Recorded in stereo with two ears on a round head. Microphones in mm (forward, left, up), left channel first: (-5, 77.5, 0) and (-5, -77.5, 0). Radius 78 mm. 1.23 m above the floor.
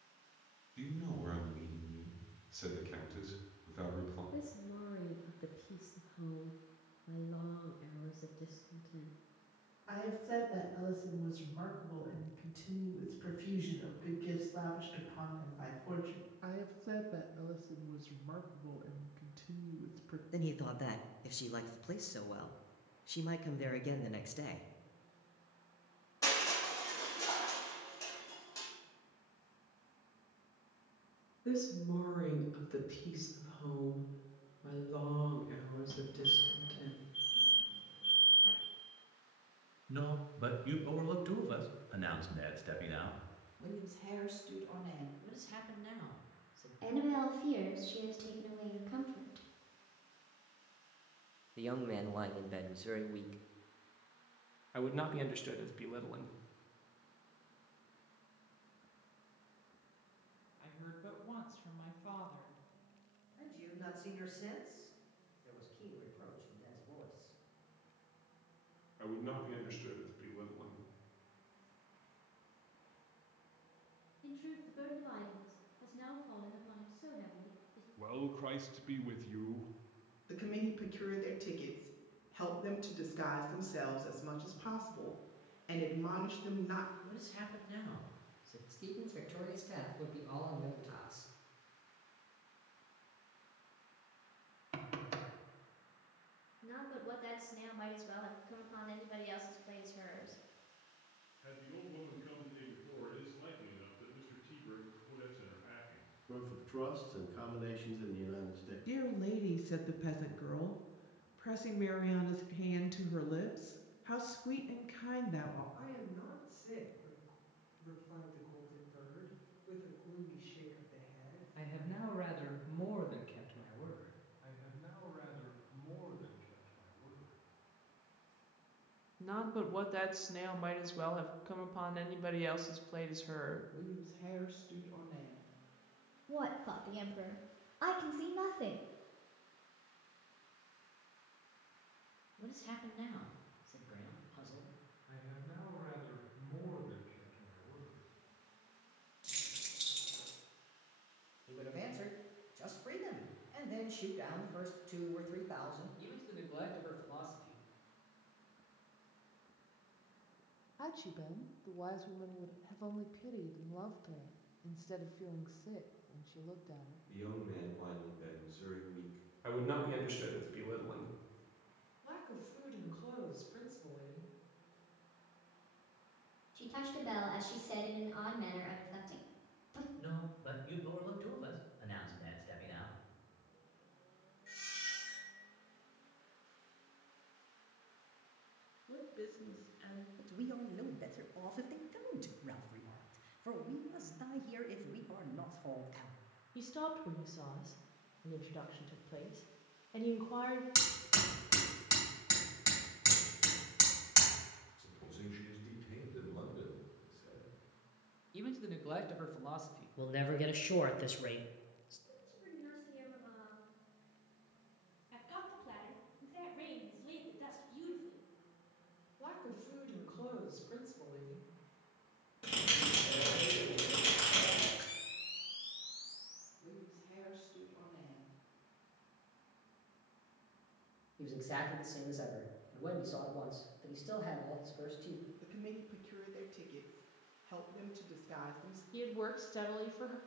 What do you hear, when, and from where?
0.8 s a man speaking: centre (ahead or behind), 2 m
4.3 s a woman speaking: 75° left (ahead or behind), 0.5 m
9.9 s a woman speaking: 20° left (ahead or behind), 3 m
16.4 s a woman speaking: 65° right (ahead or behind), 0.6 m
20.3 s a man speaking: 60° left (ahead or behind), 0.6 m
26.2 s crushing: 20° left (ahead or behind), 1.6 m
31.4 s a woman speaking: 80° left, 1.8 m
35.9 s a fire alarm: 30° left (ahead or behind), 1.1 m
39.9 s a man speaking: 85° right, 1.0 m
43.6 s a woman speaking: 45° right (ahead or behind), 1.9 m
45.2 s a man speaking: 50° right (ahead or behind), 1.3 m
46.8 s a woman speaking: 30° right (ahead or behind), 0.9 m
51.6 s a man speaking: 5° right (ahead or behind), 0.6 m
54.7 s a man speaking: 5° left (ahead or behind), 0.6 m
60.6 s a woman speaking: 40° left (ahead or behind), 1.0 m
63.4 s a man speaking: 50° left (ahead or behind), 3 m
69.0 s a man speaking: 60° left (ahead or behind), 2.5 m
74.2 s a woman speaking: 65° left (ahead or behind), 0.8 m
78.0 s a man speaking: 45° right (ahead or behind), 0.7 m
80.3 s a woman speaking: 85° left, 1.5 m
87.0 s a man speaking: 60° left (ahead or behind), 1.9 m
88.7 s a man speaking: 5° right (ahead or behind), 2 m
94.7 s knocking: 40° right (ahead or behind), 0.7 m
96.6 s a woman speaking: 45° left (ahead or behind), 1.5 m
101.4 s a man speaking: 65° left (ahead or behind), 1.3 m
106.3 s a man speaking: centre (ahead or behind), 2.5 m
108.9 s a woman speaking: 70° left (ahead or behind), 0.6 m
115.7 s a woman speaking: 65° left (ahead or behind), 3 m
121.5 s a man speaking: 35° left (ahead or behind), 1.3 m
124.4 s a man speaking: 30° left (ahead or behind), 3 m
129.2 s a woman speaking: 5° right (ahead or behind), 0.7 m
133.7 s a woman speaking: 10° left (ahead or behind), 1.1 m
136.3 s a woman speaking: 25° right (ahead or behind), 0.6 m
142.4 s a man speaking: 40° left (ahead or behind), 1.9 m
145.1 s a man speaking: 60° left (ahead or behind), 1.6 m
149.2 s keys jangling: 5° right (ahead or behind), 1.1 m
151.5 s a man speaking: 15° right (ahead or behind), 1.3 m
156.0 s a man speaking: 35° left (ahead or behind), 2.5 m
160.8 s a woman speaking: 20° left (ahead or behind), 0.5 m
167.1 s a man speaking: 60° left (ahead or behind), 2 m
169.4 s a man speaking: 15° right (ahead or behind), 1.3 m
172.0 s a woman speaking: 80° left, 2.5 m
176.6 s a woman speaking: 20° left (ahead or behind), 3 m
180.0 s a man speaking: 45° left (ahead or behind), 2.5 m
184.5 s a squeak: 55° left (ahead or behind), 1.5 m
188.9 s a woman speaking: 85° left, 1.0 m
190.2 s a man speaking: 55° right (ahead or behind), 0.8 m
196.6 s a woman speaking: 25° left (ahead or behind), 0.8 m
200.8 s hammering: 25° left (ahead or behind), 2.5 m
204.8 s a man speaking: 65° left (ahead or behind), 3 m
208.3 s a man speaking: 5° left (ahead or behind), 0.9 m
210.0 s a man speaking: 50° left (ahead or behind), 0.6 m
212.1 s a woman speaking: 40° left (ahead or behind), 3 m
215.1 s a woman speaking: 40° left (ahead or behind), 2.5 m
219.2 s a woman speaking: 30° left (ahead or behind), 2.5 m
222.4 s a bell: 30° left (ahead or behind), 2 m
224.8 s a camera shutter: 60° left (ahead or behind), 0.8 m
226.6 s a woman speaking: 70° left (ahead or behind), 2.5 m
231.2 s a man speaking: 25° left (ahead or behind), 1.9 m
235.4 s a woman speaking: 40° right (ahead or behind), 0.7 m
238.9 s a woman speaking: 25° left (ahead or behind), 0.9 m